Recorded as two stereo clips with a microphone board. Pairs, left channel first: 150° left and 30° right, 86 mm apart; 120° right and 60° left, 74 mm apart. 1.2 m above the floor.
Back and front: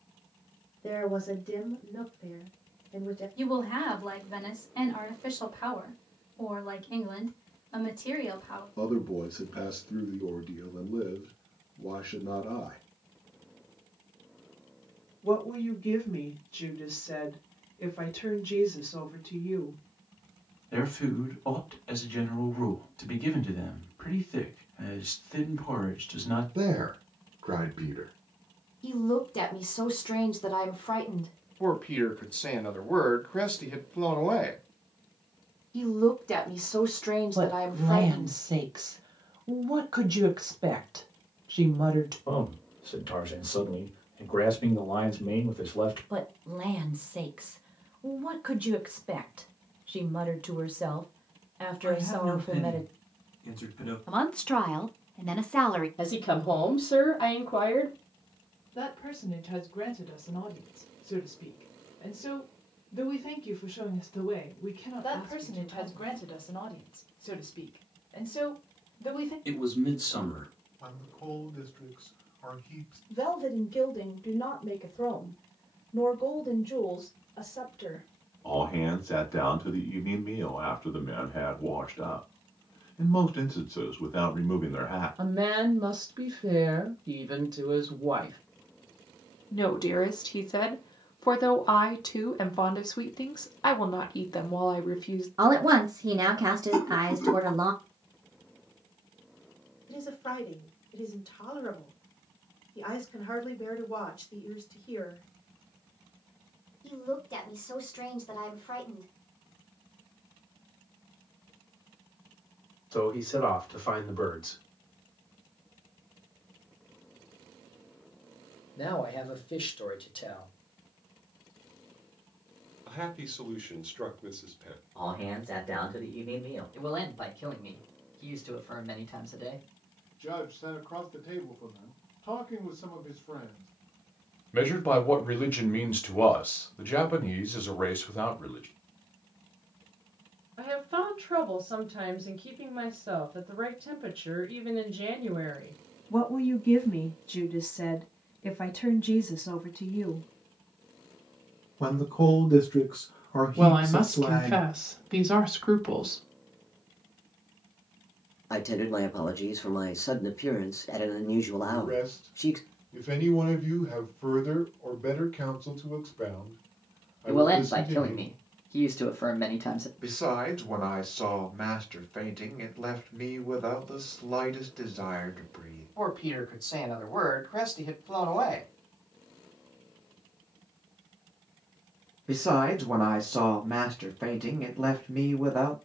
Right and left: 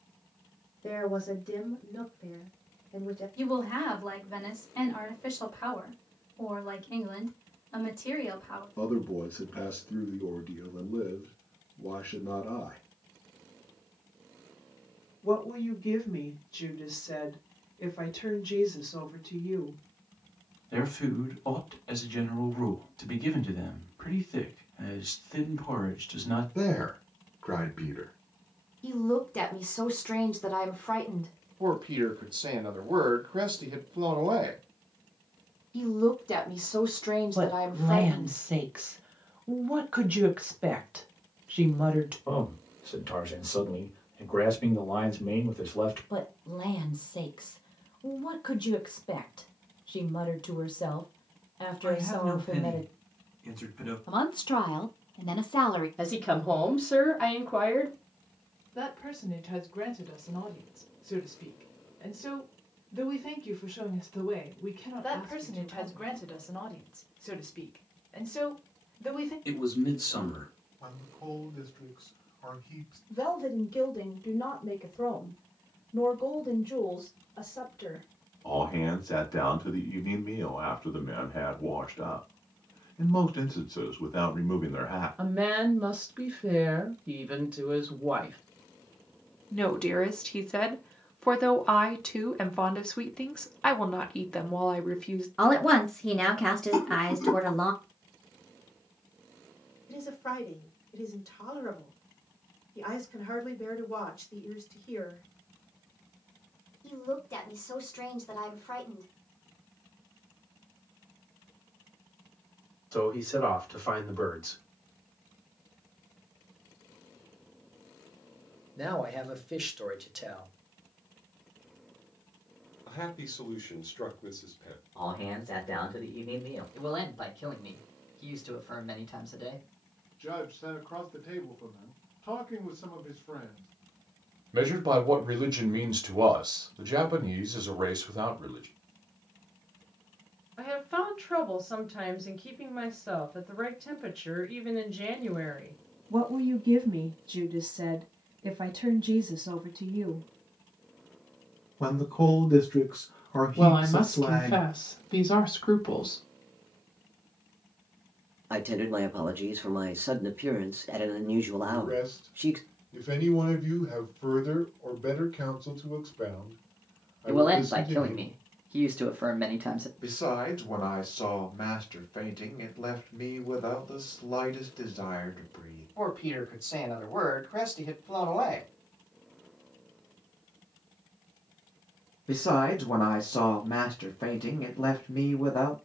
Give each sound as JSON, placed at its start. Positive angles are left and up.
{"t": 0.8, "sound": "a woman speaking", "azimuth_deg": -150, "distance_m": 1.2}
{"t": 3.4, "sound": "a woman speaking", "azimuth_deg": -165, "distance_m": 2.0}
{"t": 8.8, "sound": "a man speaking", "azimuth_deg": 180, "distance_m": 2.0}
{"t": 15.2, "sound": "a woman speaking", "azimuth_deg": -150, "distance_m": 1.5}
{"t": 20.7, "sound": "a man speaking", "azimuth_deg": -145, "distance_m": 2.0}
{"t": 26.6, "sound": "a man speaking", "azimuth_deg": -40, "distance_m": 0.6}
{"t": 28.8, "sound": "a woman speaking", "azimuth_deg": 170, "distance_m": 0.9}
{"t": 31.6, "sound": "a man speaking", "azimuth_deg": 75, "distance_m": 0.8}
{"t": 35.7, "sound": "a woman speaking", "azimuth_deg": -135, "distance_m": 1.8}
{"t": 37.4, "sound": "a woman speaking", "azimuth_deg": -10, "distance_m": 0.7}
{"t": 42.3, "sound": "a man speaking", "azimuth_deg": -175, "distance_m": 1.7}
{"t": 46.1, "sound": "a woman speaking", "azimuth_deg": -105, "distance_m": 0.9}
{"t": 51.8, "sound": "a man speaking", "azimuth_deg": 160, "distance_m": 1.3}
{"t": 54.1, "sound": "a woman speaking", "azimuth_deg": -130, "distance_m": 0.6}
{"t": 56.0, "sound": "a woman speaking", "azimuth_deg": 165, "distance_m": 0.8}
{"t": 58.8, "sound": "a woman speaking", "azimuth_deg": 175, "distance_m": 1.3}
{"t": 65.0, "sound": "a woman speaking", "azimuth_deg": 165, "distance_m": 1.1}
{"t": 69.5, "sound": "a man speaking", "azimuth_deg": -160, "distance_m": 2.0}
{"t": 70.8, "sound": "a man speaking", "azimuth_deg": -140, "distance_m": 3.0}
{"t": 73.1, "sound": "a woman speaking", "azimuth_deg": -160, "distance_m": 2.5}
{"t": 78.4, "sound": "a man speaking", "azimuth_deg": -155, "distance_m": 1.3}
{"t": 85.2, "sound": "a woman speaking", "azimuth_deg": -10, "distance_m": 0.6}
{"t": 89.5, "sound": "a woman speaking", "azimuth_deg": 165, "distance_m": 0.7}
{"t": 95.4, "sound": "a woman speaking", "azimuth_deg": -40, "distance_m": 0.5}
{"t": 96.7, "sound": "a rattle", "azimuth_deg": -155, "distance_m": 1.4}
{"t": 99.9, "sound": "a woman speaking", "azimuth_deg": -170, "distance_m": 1.8}
{"t": 106.8, "sound": "a woman speaking", "azimuth_deg": -170, "distance_m": 2.5}
{"t": 112.9, "sound": "a man speaking", "azimuth_deg": -170, "distance_m": 2.0}
{"t": 118.8, "sound": "a man speaking", "azimuth_deg": 145, "distance_m": 0.8}
{"t": 122.9, "sound": "a man speaking", "azimuth_deg": -105, "distance_m": 1.0}
{"t": 125.0, "sound": "a man speaking", "azimuth_deg": -135, "distance_m": 1.4}
{"t": 126.7, "sound": "a man speaking", "azimuth_deg": -155, "distance_m": 2.5}
{"t": 130.2, "sound": "a man speaking", "azimuth_deg": 175, "distance_m": 1.8}
{"t": 134.5, "sound": "a man speaking", "azimuth_deg": 80, "distance_m": 0.9}
{"t": 140.6, "sound": "a woman speaking", "azimuth_deg": -30, "distance_m": 0.7}
{"t": 146.1, "sound": "a woman speaking", "azimuth_deg": 80, "distance_m": 1.0}
{"t": 151.8, "sound": "a man speaking", "azimuth_deg": -160, "distance_m": 0.8}
{"t": 153.6, "sound": "a woman speaking", "azimuth_deg": -110, "distance_m": 1.1}
{"t": 158.5, "sound": "a man speaking", "azimuth_deg": 110, "distance_m": 0.6}
{"t": 161.6, "sound": "a man speaking", "azimuth_deg": -145, "distance_m": 2.5}
{"t": 167.3, "sound": "a man speaking", "azimuth_deg": 115, "distance_m": 0.6}
{"t": 170.0, "sound": "a man speaking", "azimuth_deg": -125, "distance_m": 1.5}
{"t": 176.0, "sound": "a man speaking", "azimuth_deg": -165, "distance_m": 2.5}
{"t": 182.3, "sound": "a man speaking", "azimuth_deg": -120, "distance_m": 0.7}